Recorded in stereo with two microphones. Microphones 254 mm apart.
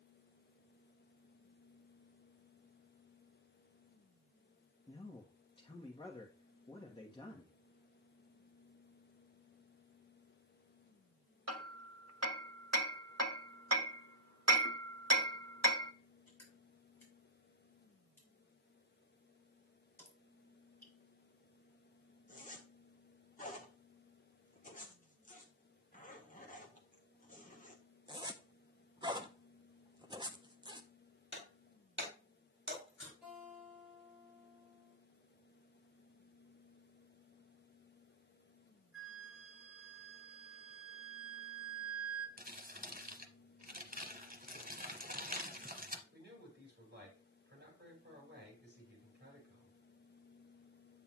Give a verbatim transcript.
No, tell me, brother, what have they done? Like, we're not very far away to see if you can try to come.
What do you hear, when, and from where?
4.9 s a man speaking: 20° left (ahead or behind), 0.9 m
11.5 s hammering: 80° right, 0.9 m
16.3 s crushing: 10° left (ahead or behind), 4 m
22.3 s a zipper: 30° left (ahead or behind), 1.4 m
28.1 s a zipper: 15° right (ahead or behind), 0.7 m
31.3 s breaking glass: 50° right (ahead or behind), 3.5 m
33.2 s a guitar: centre (ahead or behind), 5 m
38.9 s a flute: 55° right (ahead or behind), 1.6 m
42.4 s crumpling: 35° right (ahead or behind), 1.1 m
46.1 s a man speaking: 45° right (ahead or behind), 4 m